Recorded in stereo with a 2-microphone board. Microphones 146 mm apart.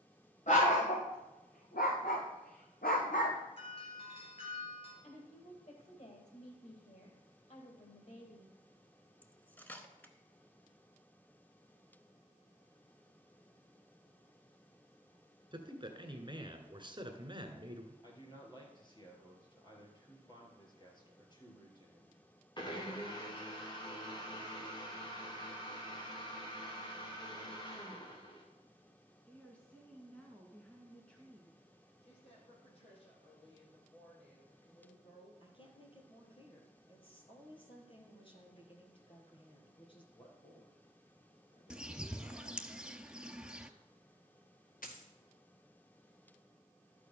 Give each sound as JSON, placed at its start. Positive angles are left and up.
{"t": 0.5, "sound": "a dog barking", "side_deg": 55, "distance_m": 3.5}
{"t": 3.6, "sound": "a doorbell", "side_deg": 40, "distance_m": 3.0}
{"t": 5.0, "sound": "a woman speaking", "side_deg": 55, "distance_m": 3.5}
{"t": 9.2, "sound": "cutlery clinking", "side_deg": 10, "distance_m": 0.9}
{"t": 15.5, "sound": "a man speaking", "side_deg": -35, "distance_m": 1.4}
{"t": 18.0, "sound": "a man speaking", "side_deg": 30, "distance_m": 3.0}
{"t": 22.6, "sound": "a blender", "side_deg": 30, "distance_m": 3.0}
{"t": 29.3, "sound": "a woman speaking", "side_deg": 10, "distance_m": 1.6}
{"t": 32.0, "sound": "a woman speaking", "side_deg": 45, "distance_m": 5.5}
{"t": 35.4, "sound": "a woman speaking", "side_deg": 35, "distance_m": 2.5}
{"t": 40.1, "sound": "a man speaking", "side_deg": 45, "distance_m": 4.0}
{"t": 41.7, "sound": "a bird", "side_deg": -5, "distance_m": 0.6}
{"t": 44.8, "sound": "a dropped coin", "side_deg": 70, "distance_m": 2.0}